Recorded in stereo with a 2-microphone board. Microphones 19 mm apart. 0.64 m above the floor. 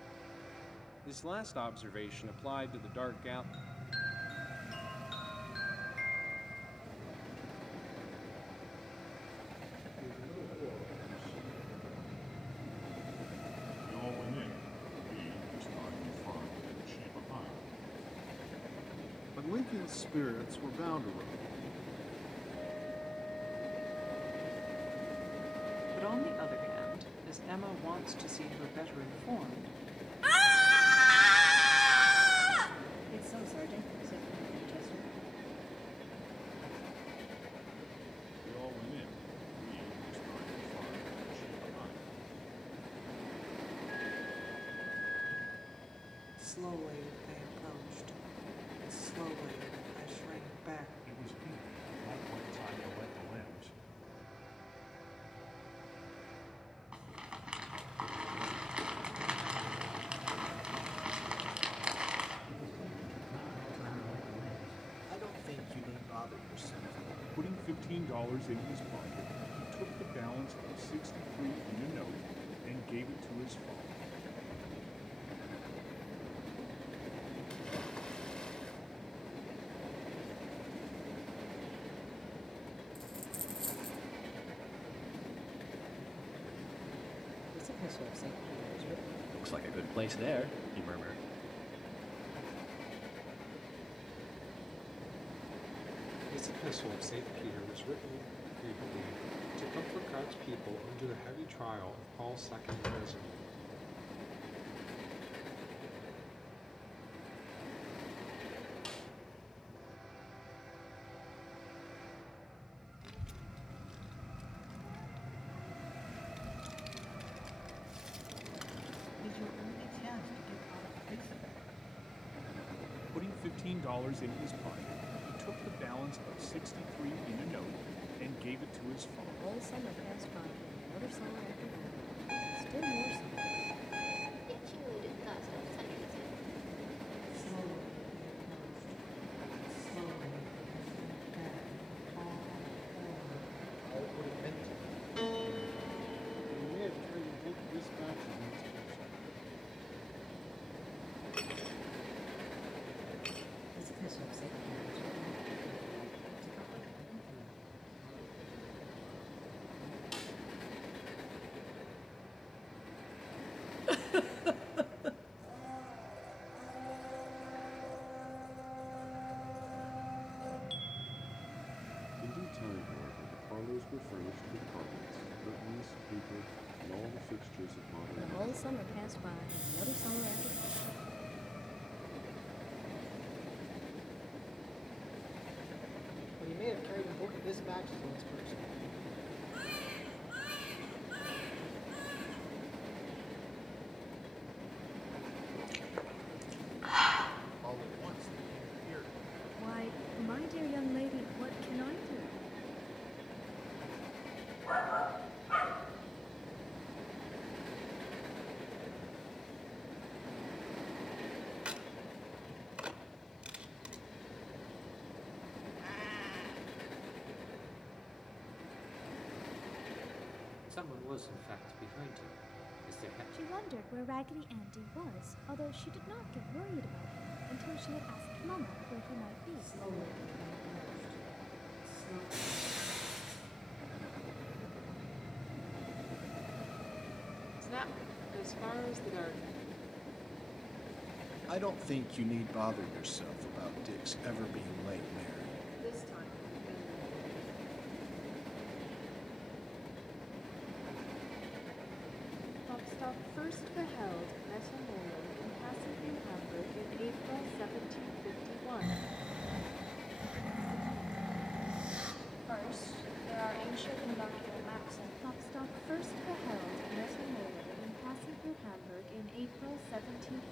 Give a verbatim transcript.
This last observation applied to the dark galaxy. But Lincoln's spirits were bound to rise. But on the other hand, as Emma wants to see her better informed... Ah! It's so, Sergeant, said Chester. We all went in. We just tried to find the ship behind. Slowly they approached. Slowly I shrank back. It was easy. At one time I wet the limbs. I don't think you need bother yourself. Putting fifteen dollars in his pocket, he took the balance of sixty-three in a note and gave it to his father. Looks like a good place there, he murmured. This epistle of Saint Peter was written, we believe, to comfort God's people under the heavy trial of Paul's second imprisonment. fifteen dollars in his pocket, he took the balance of sixty-three in a note and gave it to his father. All summer passed by, another summer after that, still more summer. It accumulated dust of centuries in. Slowly, slowly, back, all over. All would have been. We may have tried to take this back to the inspection. Were furnished with carpets, curtains, paper, and all the fixtures of modern life. All the summer passed by, another summer after that. But he may have carried important dispatches on his person. All at once, they came here. Why, my dear young lady, what can I do? Someone was, in fact, behind him. Is there help? She wondered where Raggedy Andy was, although she did not get worried about him until she had asked Mama where he might be. Slowly. Snap, as far as the garden. I don't think you need bother yourself about Dick's ever being late, Mary. This time. Stop first beheld Metamorph in passing through Hamburg in April seventeen fifty-one. First, there are ancient molecular maps and Klopstock first beheld Metamorph in passing through Hamburg in April seventeen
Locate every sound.
1.1 s a man speaking: 25° left (ahead or behind), 0.8 m
3.5 s a chime: 25° right (ahead or behind), 8 m
10.0 s a man speaking: 5° right (ahead or behind), 9 m
13.8 s a man speaking: 5° left (ahead or behind), 5.5 m
19.4 s a man speaking: 30° left (ahead or behind), 0.7 m
22.5 s a flute: 65° left (ahead or behind), 0.7 m
26.0 s a woman speaking: 55° right (ahead or behind), 1.2 m
30.2 s a scream: 10° right (ahead or behind), 0.9 m
33.1 s a woman speaking: 45° right (ahead or behind), 1.5 m
38.4 s a man speaking: 10° right (ahead or behind), 1.1 m
43.9 s a flute: 35° left (ahead or behind), 2 m
46.4 s a woman speaking: 45° right (ahead or behind), 1.9 m
51.1 s a man speaking: 15° right (ahead or behind), 3.5 m
56.9 s a rattle: 60° right (ahead or behind), 3 m
62.5 s a man speaking: 60° right (ahead or behind), 9.5 m
65.1 s a man speaking: 20° right (ahead or behind), 2 m
67.3 s a man speaking: 10° left (ahead or behind), 0.7 m
74.3 s a child speaking: 55° left (ahead or behind), 1.7 m
77.5 s a splash: 50° left (ahead or behind), 1.0 m
83.0 s a dropped coin: 15° left (ahead or behind), 4 m
87.5 s a man speaking: 30° right (ahead or behind), 0.8 m
89.3 s a man speaking: 10° right (ahead or behind), 1.0 m
96.3 s a man speaking: 40° right (ahead or behind), 1.8 m
102.7 s a door slam: 60° left (ahead or behind), 2 m
108.8 s a snare drum: 35° left (ahead or behind), 0.9 m
113.0 s a child speaking: 30° right (ahead or behind), 0.8 m
119.2 s a man speaking: 80° left, 4 m
123.1 s a man speaking: 20° right (ahead or behind), 0.6 m
129.2 s a woman speaking: 15° left (ahead or behind), 0.9 m
132.3 s an alarm clock: 55° right (ahead or behind), 2.0 m
134.5 s a woman speaking: 35° right (ahead or behind), 2 m
137.3 s a woman speaking: 15° right (ahead or behind), 4.5 m
143.8 s a man speaking: 70° left (ahead or behind), 3 m
145.2 s a piano: 35° left (ahead or behind), 2 m
146.5 s a man speaking: 10° right (ahead or behind), 1.0 m
151.3 s cutlery clinking: 60° left (ahead or behind), 1.6 m
153.8 s a man speaking: 50° right (ahead or behind), 7.5 m
157.0 s a man speaking: centre (ahead or behind), 5.5 m
160.1 s a snare drum: 20° left (ahead or behind), 1.0 m
163.9 s a giggle: 25° right (ahead or behind), 0.8 m
165.4 s a blender: 25° right (ahead or behind), 6 m
170.7 s a chime: 15° right (ahead or behind), 1.4 m
172.2 s a man speaking: 5° right (ahead or behind), 1.0 m
178.2 s a woman speaking: centre (ahead or behind), 0.7 m
179.5 s a hiss: 60° right (ahead or behind), 4.5 m
186.4 s a man speaking: 65° left (ahead or behind), 1.5 m
189.5 s a baby crying: 85° right, 5 m
195.6 s a pop: 30° right (ahead or behind), 2.5 m
197.6 s a man speaking: 35° right (ahead or behind), 1.9 m
199.6 s a woman speaking: 15° right (ahead or behind), 0.8 m
204.7 s a shout: 60° left (ahead or behind), 2.5 m
211.7 s a crack: 80° right, 1.3 m
215.8 s a cat meowing: 15° right (ahead or behind), 1.2 m
220.7 s a man speaking: 55° right (ahead or behind), 1.9 m
223.3 s a woman speaking: 20° right (ahead or behind), 0.5 m
229.6 s a woman speaking: 70° right (ahead or behind), 10 m
232.3 s breaking glass: 30° right (ahead or behind), 7 m
237.6 s a woman speaking: 55° left (ahead or behind), 1.4 m
241.5 s a man speaking: 25° right (ahead or behind), 0.8 m
245.8 s a woman speaking: 10° left (ahead or behind), 6.5 m
252.7 s a woman speaking: 60° left (ahead or behind), 1.2 m
258.8 s snoring: 75° right (ahead or behind), 3 m
262.5 s a woman speaking: 15° left (ahead or behind), 4 m
265.2 s a woman speaking: 25° right (ahead or behind), 1.5 m